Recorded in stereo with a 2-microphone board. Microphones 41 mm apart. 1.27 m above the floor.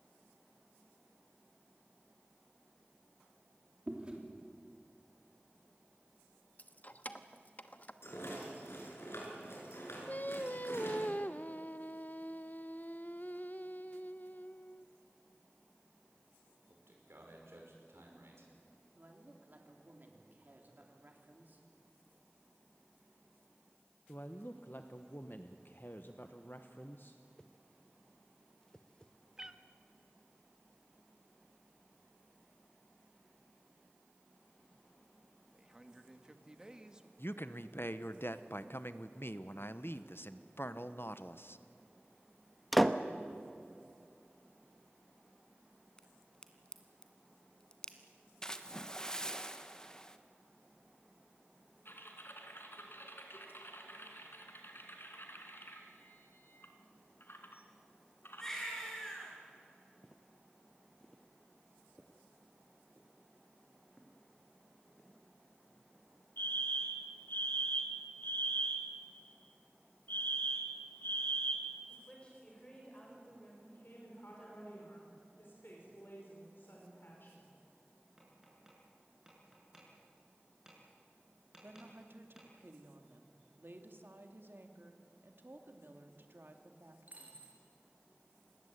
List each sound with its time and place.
3.9 s chewing: 25° right (ahead or behind), 3.5 m
6.6 s keys jangling: 40° left (ahead or behind), 1.0 m
8.0 s a rattle: 70° left (ahead or behind), 7 m
10.1 s singing: 45° left (ahead or behind), 0.6 m
16.7 s a man speaking: 80° right, 5.5 m
19.0 s a woman speaking: 45° right (ahead or behind), 3.5 m
24.1 s a woman speaking: 55° left (ahead or behind), 1.0 m
27.4 s a whoosh: 15° left (ahead or behind), 0.9 m
29.4 s a cat meowing: 15° right (ahead or behind), 1.0 m
35.5 s a man speaking: 15° right (ahead or behind), 1.6 m
37.2 s a man speaking: 65° left (ahead or behind), 1.0 m
42.7 s a door slam: centre (ahead or behind), 1.0 m
46.0 s a crack: 20° left (ahead or behind), 1.8 m
48.4 s a splash: 15° left (ahead or behind), 1.2 m
51.9 s typing on a keyboard: 60° left (ahead or behind), 2.5 m
58.4 s a baby crying: 10° left (ahead or behind), 6 m
60.0 s footsteps: 5° right (ahead or behind), 1.3 m; by 66.0 s 15° left (ahead or behind), 8 m
66.4 s a fire alarm: 55° left (ahead or behind), 2.5 m
71.9 s a woman speaking: 25° left (ahead or behind), 6 m
73.6 s a woman speaking: 55° left (ahead or behind), 5.5 m
78.2 s tapping: 10° right (ahead or behind), 6.5 m
81.6 s a woman speaking: 60° right (ahead or behind), 2 m
87.1 s a dropped coin: 45° right (ahead or behind), 5.5 m